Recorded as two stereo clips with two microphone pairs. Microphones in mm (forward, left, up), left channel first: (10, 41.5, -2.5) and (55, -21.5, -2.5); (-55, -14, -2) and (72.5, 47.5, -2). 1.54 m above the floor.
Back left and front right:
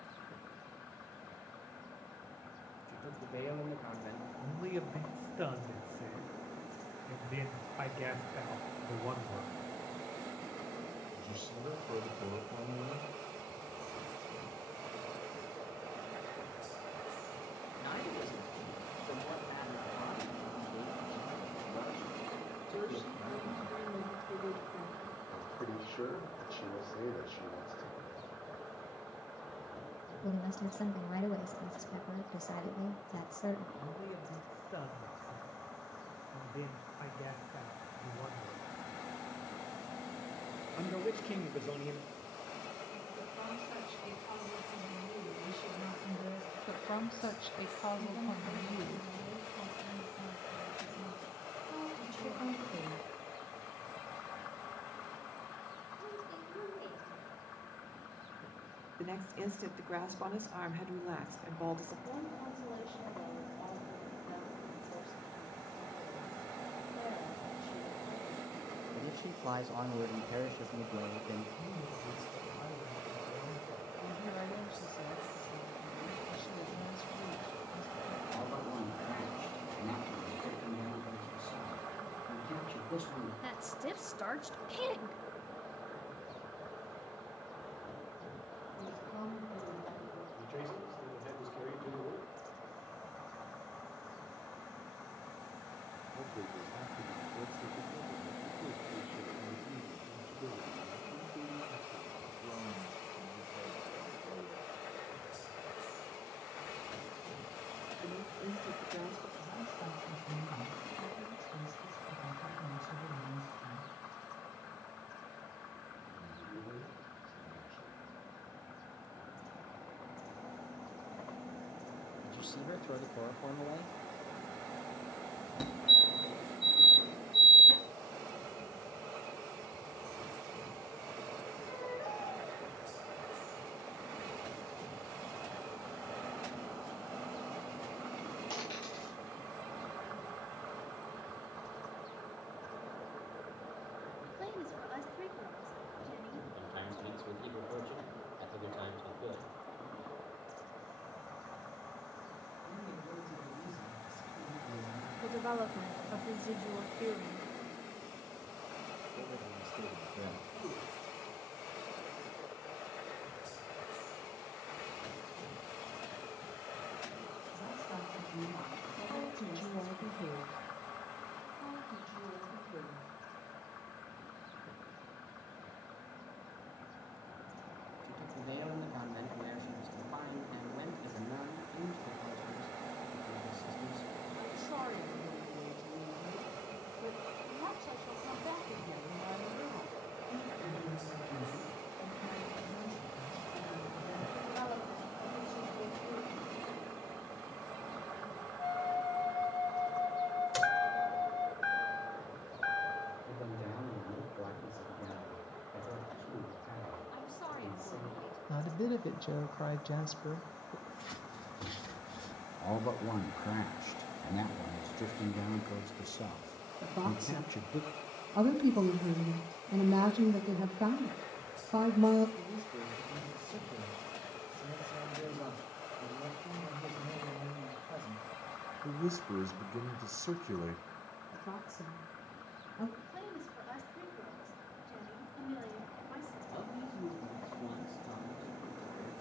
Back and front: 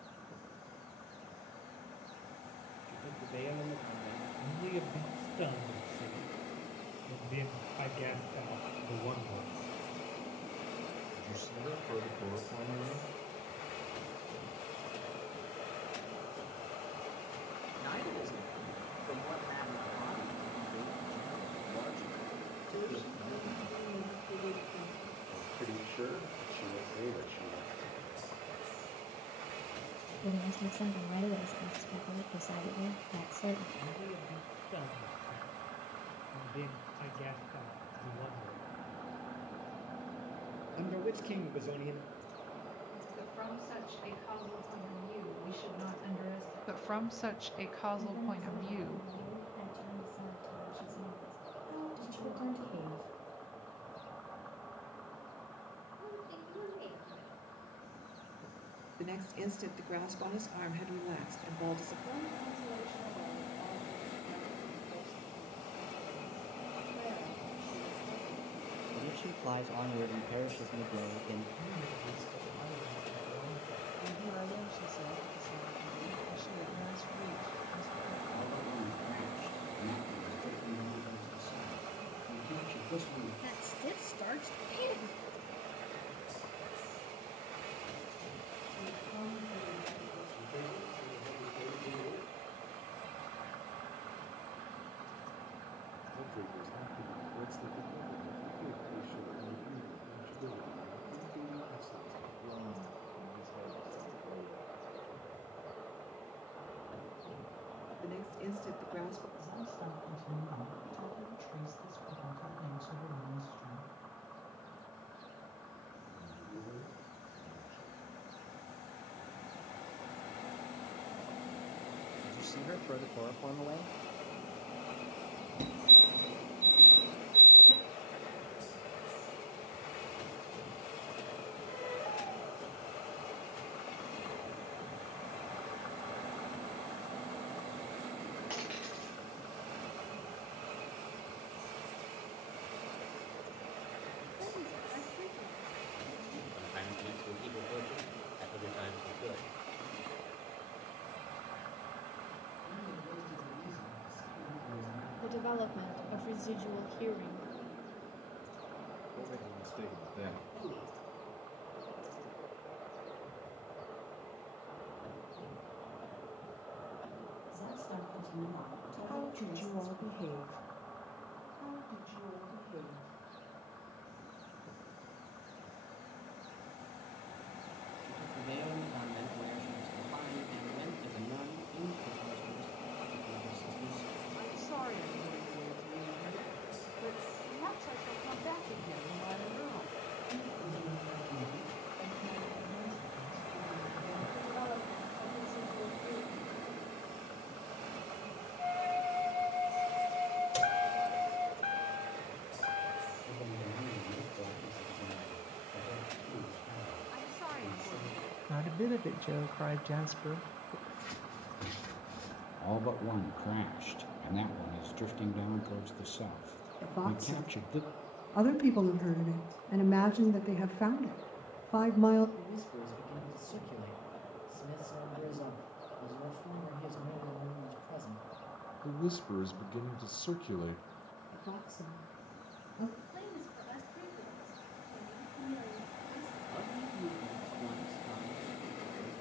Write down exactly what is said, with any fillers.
You put the veil in the convent. Only a bit stunned in the city. And then I gasped out the one word. Did you see her throw the chloroform away? Neither does it. From what happened to Connie, I'm pretty sure that she will say that she wants to. You're going to take something right away, said Missus Pepper, decidedly. That's certain. Only a bit stunned, and then I gasped out the one word. Under which king was on him? But from such a causal point of view, we should not underestimate. But from such a causal point of view. Oh, teacher uncle. The next instant, the grasp on his arm had relaxed, and Baldus, one consolation away, offered to gravely force the youth to obedience. Clara thought she recovered. But if she flies onward and perishes midway, then he at least has a high rank in her own family. Well, here I am, she said, with a sigh of relief, as she at last reached Mister Pepper. All but one crashed, and that one is drifting down towards the south. We captured this one. That stiff-starched pig! We've come for your mother. You teasing, seeing as how this baby didn't live? Outrages have to be courts that could never hope to fully show any evil possibility in in-game excellence. He groaned and his head sank lower. The next instant, the grasp of... As I stopped and turned back, Toby traced his football to the bench of the Lion Street. And you all right, said Marshall. Did you see her throw the chloroform away? Please, for us Gryffindors, can you? Sometimes meets with evil fortune, at other times with good. Finding it relatively easy to see what it was that... The development of residual hearing. Don't make any mistake about that. Hello. As I stopped and turned back, how did you all behave? How did you all behave? She took the veil in the convent where she was confined and went as a nun into the cloisters with the other sisters. I'm sorry I'm going away to leave you, but perhaps I shall come back again when I'm an earl. If it had occurred to you, and had it in consequence come back again. The development of residual hearing. Had been down in the mid blackness of the gallery, and heard the key with Harry. I'm sorry I'm going away. Not a bit of it, Joe, cried Jasper. All but one crashed, and that one is drifting down towards the south. I thought we so. Captured the... Other people have heard of it, and imagined that they have found it. Five miles... The whispers began to circulate. Celestion rose up, and to inform on his men and names present. The whispers beginning to circulate. I thought so. Oh, please, for us Gryffindors, Jenny, Amelia, and myself. Of these movements, one started to grow tired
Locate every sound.
2.9 s a man speaking: straight behind, 2.0 m
4.4 s a man speaking: 120° right, 1.5 m
11.1 s a man speaking: 45° right, 2 m
17.8 s a man speaking: 140° left, 1.6 m
22.7 s a woman speaking: 140° right, 3.5 m
25.3 s a man speaking: 100° left, 2.5 m
30.2 s a woman speaking: 160° left, 1.3 m
33.8 s a man speaking: 175° left, 1.0 m
40.8 s a man speaking: 50° left, 1.2 m
43.2 s a woman speaking: 125° left, 6.5 m
46.7 s a woman speaking: 115° left, 1.0 m
48.0 s a woman speaking: 175° right, 2 m
51.7 s a woman speaking: 40° left, 1.8 m
56.0 s a woman speaking: 90° left, 5 m
59.0 s a woman speaking: 10° left, 1.3 m
62.0 s a woman speaking: 140° left, 4 m
69.0 s a man speaking: 20° right, 1.1 m
71.6 s a man speaking: 125° left, 7 m
74.0 s a woman speaking: 140° left, 1.0 m
78.3 s a man speaking: 160° right, 3.5 m
83.4 s a woman speaking: 140° right, 0.7 m
88.8 s a woman speaking: 150° left, 4 m
90.3 s a man speaking: 145° right, 4 m
96.1 s a man speaking: 15° left, 1.3 m
102.2 s a man speaking: 40° left, 0.9 m
108.0 s a woman speaking: 70° right, 2.5 m
109.4 s a woman speaking: 80° left, 5.5 m
116.2 s a man speaking: 130° left, 9 m
122.2 s a man speaking: 140° left, 0.8 m
125.6 s a fire alarm: 35° left, 1.5 m
131.7 s a baby crying: 155° left, 4.5 m
138.5 s a dropped coin: 105° left, 6 m
144.2 s a woman speaking: 30° left, 1.4 m
146.6 s a man speaking: 65° right, 2.5 m
152.7 s a man speaking: 130° left, 8 m
155.2 s a woman speaking: 115° right, 0.8 m
159.2 s a man speaking: 50° right, 1.3 m
160.5 s a man speaking: 135° left, 8 m
167.5 s a woman speaking: 155° left, 4.5 m
169.1 s a woman speaking: 130° left, 1.4 m
171.6 s a woman speaking: 100° left, 2.5 m
178.0 s a man speaking: 25° right, 1.8 m
184.4 s a woman speaking: 85° right, 1.3 m
190.3 s a woman speaking: 105° left, 6.5 m
194.3 s a woman speaking: 130° left, 8.5 m
198.6 s a flute: 125° left, 7.5 m
200.5 s a chime: 140° right, 1.7 m
203.3 s a man speaking: 175° right, 3 m
207.1 s a woman speaking: 105° left, 1.4 m
208.5 s a woman speaking: 100° left, 0.7 m
210.9 s scissors: 125° left, 7.5 m
212.6 s a man speaking: 160° left, 0.9 m
216.8 s a woman speaking: 80° right, 1.9 m
222.4 s a man speaking: 125° right, 2.5 m
228.8 s a man speaking: 100° right, 1.0 m
231.3 s a woman speaking: straight behind, 1.4 m
233.0 s a woman speaking: 150° right, 3.5 m
236.5 s a man speaking: 115° left, 1.5 m